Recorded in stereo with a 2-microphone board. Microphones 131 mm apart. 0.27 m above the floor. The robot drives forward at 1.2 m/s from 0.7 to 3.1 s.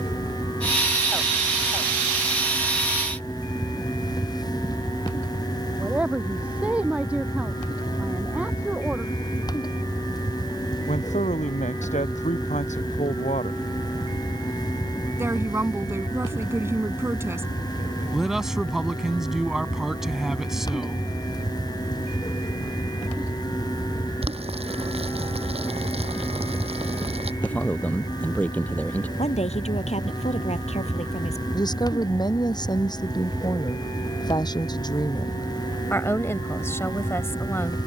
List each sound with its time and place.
5.8 s a woman speaking: 10° right (ahead or behind)
10.9 s a man speaking: 75° left (ahead or behind)
15.2 s a woman speaking: 20° right (ahead or behind)
18.1 s a man speaking: 5° right (ahead or behind)
24.2 s boiling: 55° right (ahead or behind)
27.4 s a man speaking: 15° left (ahead or behind)
29.2 s a woman speaking: 60° left (ahead or behind)
31.5 s a woman speaking: 35° left (ahead or behind)
35.9 s a woman speaking: 20° left (ahead or behind)